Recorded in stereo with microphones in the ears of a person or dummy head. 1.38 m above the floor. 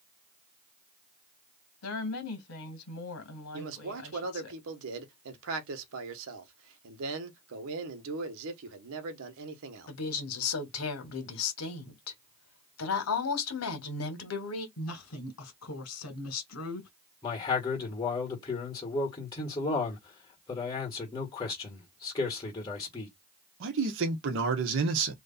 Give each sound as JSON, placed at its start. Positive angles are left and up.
{"t": 1.8, "sound": "a woman speaking", "side_deg": 85, "distance_m": 1.8}
{"t": 3.5, "sound": "a man speaking", "side_deg": -70, "distance_m": 1.2}
{"t": 9.9, "sound": "a woman speaking", "side_deg": 80, "distance_m": 1.7}
{"t": 14.8, "sound": "a woman speaking", "side_deg": 80, "distance_m": 1.8}
{"t": 17.2, "sound": "a man speaking", "side_deg": 25, "distance_m": 1.7}
{"t": 23.6, "sound": "a man speaking", "side_deg": -60, "distance_m": 0.8}